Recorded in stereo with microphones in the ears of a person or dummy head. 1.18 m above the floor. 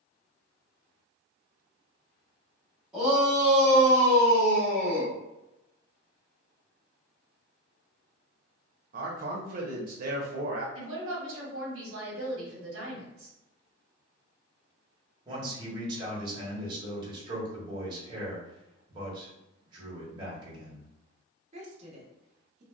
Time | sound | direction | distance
2.9 | a shout | 10° right (ahead or behind) | 1.4 m
8.9 | a man speaking | 45° right (ahead or behind) | 0.7 m
10.8 | a woman speaking | 75° right (ahead or behind) | 1.4 m
15.2 | a man speaking | 30° right (ahead or behind) | 1.4 m
21.5 | a woman speaking | 40° right (ahead or behind) | 1.2 m